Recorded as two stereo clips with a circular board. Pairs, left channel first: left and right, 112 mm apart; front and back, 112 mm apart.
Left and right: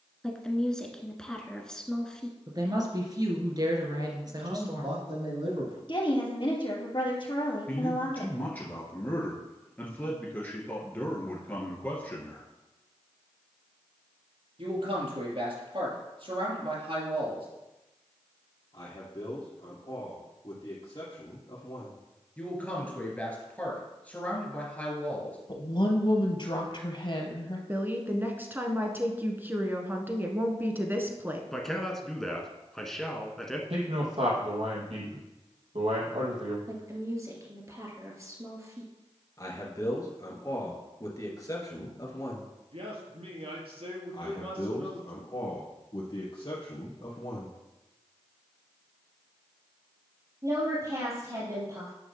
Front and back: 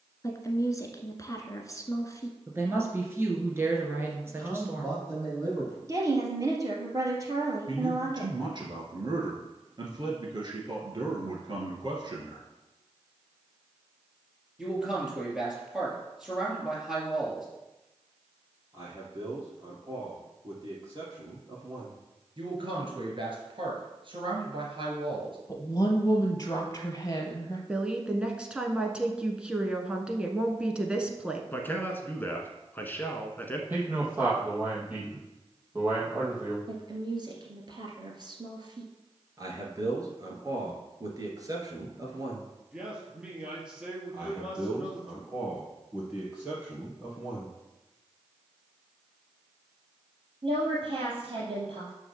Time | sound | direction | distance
0.2 | a woman speaking | 10° left | 1.3 m
2.5 | a woman speaking | 120° right | 2 m
4.4 | a man speaking | 120° right | 5 m
5.9 | a woman speaking | 125° left | 2.5 m
7.7 | a man speaking | 160° left | 1.7 m
14.6 | a man speaking | 95° right | 3 m
18.7 | a man speaking | 130° left | 2.5 m
22.4 | a man speaking | 165° left | 2.5 m
25.5 | a woman speaking | 55° left | 2.5 m
27.7 | a woman speaking | 115° right | 1.1 m
31.5 | a man speaking | 10° left | 1.2 m
33.7 | a man speaking | 105° right | 3.5 m
36.7 | a woman speaking | 145° right | 2 m
39.4 | a man speaking | 135° left | 2 m
42.7 | a man speaking | 100° right | 3 m
44.1 | a man speaking | 120° left | 2.5 m
50.4 | a woman speaking | 145° right | 3 m